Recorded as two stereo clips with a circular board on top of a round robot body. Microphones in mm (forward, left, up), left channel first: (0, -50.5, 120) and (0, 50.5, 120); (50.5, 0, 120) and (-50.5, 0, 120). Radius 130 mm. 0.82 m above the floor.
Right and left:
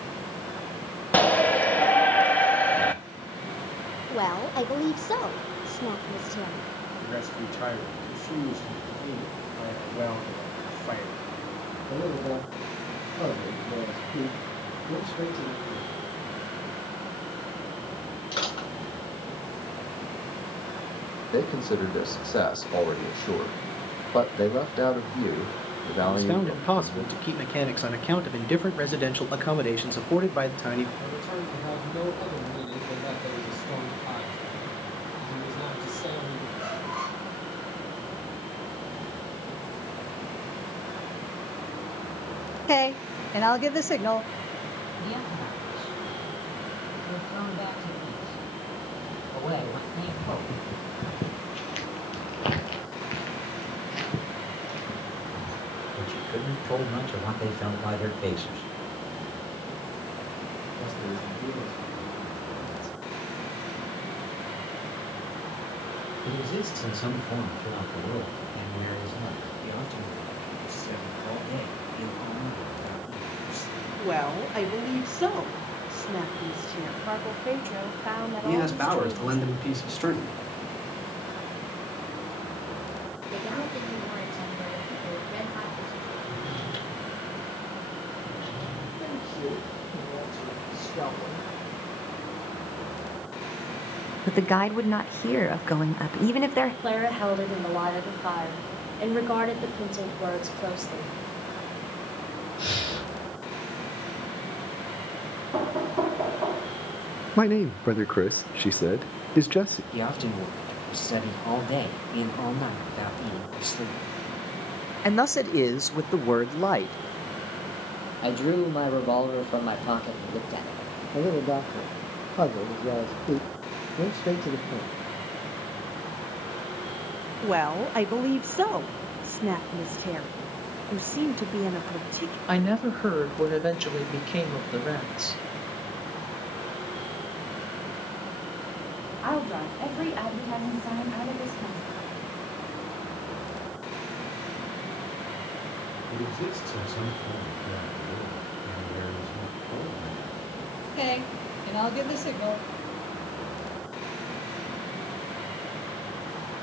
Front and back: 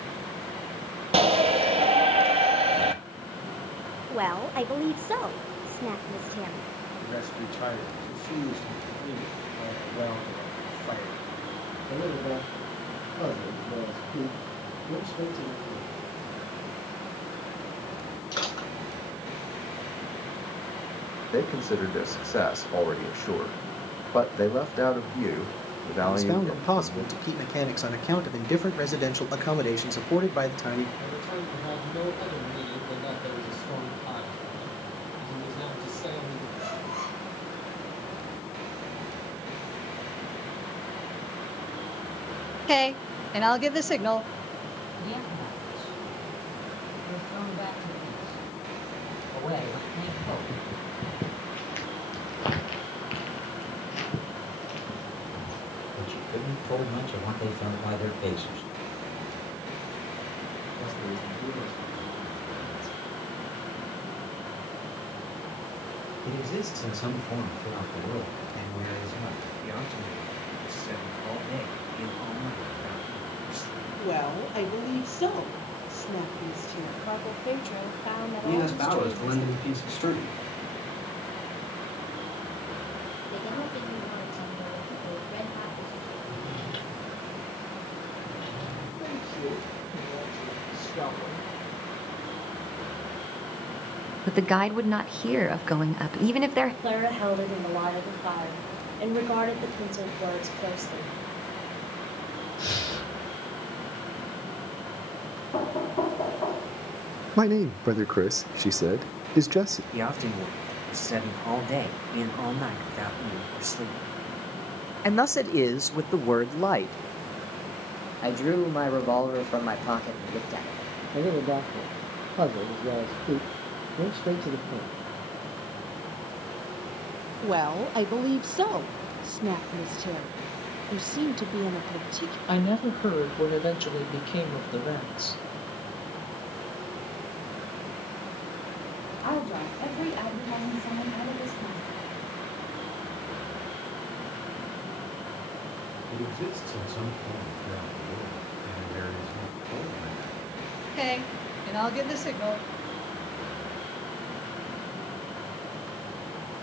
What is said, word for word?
Well, I believe so, snapped Miss Tammy. The rest retired, confused and defeated by a well-directed fight. A little bit puzzled, whereas Pete went straight to the point. They considered their success already assured, but they left out of view the value. It was found impossible to keep mechanics on account of indifferent residential accommodations afforded by the tiny. The return could have no other meaning than that there was a strong cause for it, as he was now to sail me with. Okay, and I'll give the signal. The Alphabet was strong. You were thrown back to the east. Away went any hope of winning. But you couldn't have told much of what they felt by their faces. Plus, there was the dualism of the world's currency. It exists in some form throughout the world. And where is luck? We often do. We study all day, wait all night without even sleep. Well, I believe so, snapped Miss Tammy. Barkilphedro found that he all has powers to lend them a piece of string. They galloped into Warrenton, where the people were red-hot as usual. Thank you, he answered, scowling. But the guide would not hear of going up, even if their... Clara held it in the light of the fire and regarded the penciled words closely. My name, Brother Chris, she said, is Jesse. He often worked or studied all day and all night without eating or sleeping. And thus it is with the word light. I drew my revolver from my pocket and looked at it. The little doctor, puzzled as well as piqued, went straight to the point. Well, I believe so, snapped Miss Tammy, who seemed to be in a particular... I never heard what eventually became of the rats. I'll drive every advertising sign out of this country. It exists in some form throughout the world, and where is luck told by that name? Okay, and I'll give the signal.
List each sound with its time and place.
1.1 s a shout: 165° right, 1.3 m
4.1 s a woman speaking: 115° right, 0.8 m
7.0 s a man speaking: 35° right, 2.5 m
11.9 s a man speaking: 45° right, 6 m
18.3 s crushing: 50° right, 6.5 m
21.3 s a man speaking: 55° right, 1.6 m
26.0 s a man speaking: 30° right, 1.1 m
31.0 s a man speaking: 40° right, 6 m
36.6 s a squeak: 15° left, 4 m
42.7 s a woman speaking: 85° right, 0.7 m
45.0 s a man speaking: 50° right, 7 m
50.0 s footsteps: 90° right, 2.5 m; by 55.6 s 40° left, 2.0 m
56.0 s a man speaking: 5° right, 5.5 m
60.8 s a man speaking: 45° right, 7 m
66.2 s a man speaking: 55° right, 4.5 m
69.6 s a man speaking: 100° right, 4 m
74.0 s a woman speaking: 10° left, 1.8 m
77.1 s a woman speaking: 25° left, 1.3 m
78.4 s a man speaking: straight ahead, 3 m
83.3 s a woman speaking: straight ahead, 3 m
86.2 s a drawer: 40° right, 7.5 m
89.0 s a woman speaking: 45° right, 1.4 m
94.3 s a woman speaking: 115° right, 0.9 m
96.8 s a woman speaking: 170° left, 2.5 m
102.6 s breathing: 50° right, 5 m
105.5 s knocking: 35° left, 1.7 m
107.4 s a man speaking: 150° right, 0.7 m
109.9 s a man speaking: 120° right, 1.4 m
115.0 s a man speaking: 45° right, 0.5 m
118.2 s a man speaking: 60° right, 1.2 m
121.1 s a man speaking: 150° right, 0.9 m
127.4 s a woman speaking: 155° left, 0.6 m
132.5 s a woman speaking: 10° left, 1.5 m
139.2 s a woman speaking: 15° right, 6 m
146.1 s a man speaking: 110° right, 3 m
151.0 s a woman speaking: 90° right, 1.9 m